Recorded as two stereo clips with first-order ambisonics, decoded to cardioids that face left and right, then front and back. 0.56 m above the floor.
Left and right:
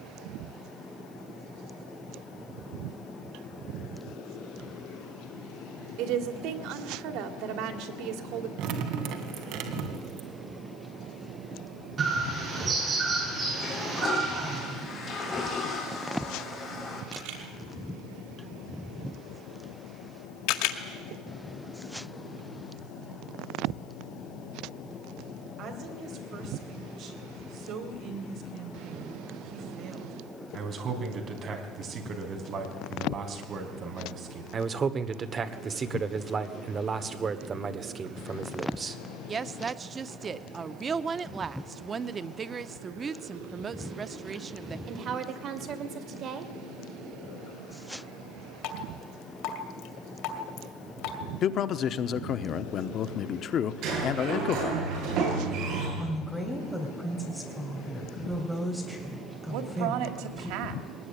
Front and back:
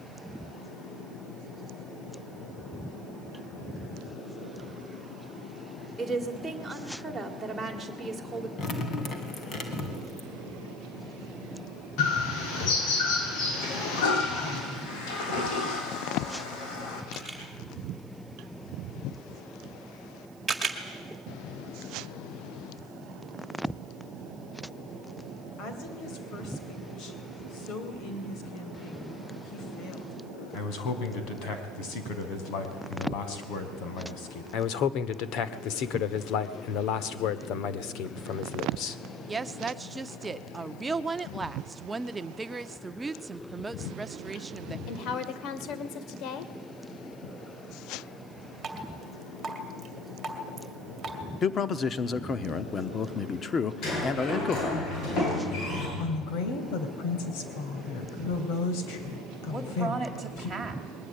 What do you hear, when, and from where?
6.0 s a woman speaking: 95° right, 2.5 m
8.6 s dripping: 60° right, 2.5 m
12.0 s a bird: 25° right, 6 m
13.6 s a toilet flushing: 20° left, 4.5 m
17.1 s a camera shutter: 80° right, 6 m
20.5 s a camera shutter: 100° left, 2 m
25.6 s a woman speaking: 40° right, 3 m
30.5 s a man speaking: 30° right, 3.5 m
34.5 s a man speaking: 25° right, 1.4 m
39.3 s a woman speaking: 120° right, 0.6 m
44.9 s a woman speaking: 35° right, 1.6 m
48.6 s dripping: 115° left, 2 m
51.4 s a man speaking: 55° left, 0.9 m
53.8 s a sliding door: 45° right, 8.5 m
56.0 s a woman speaking: straight ahead, 2.5 m
59.5 s a woman speaking: 90° right, 2.5 m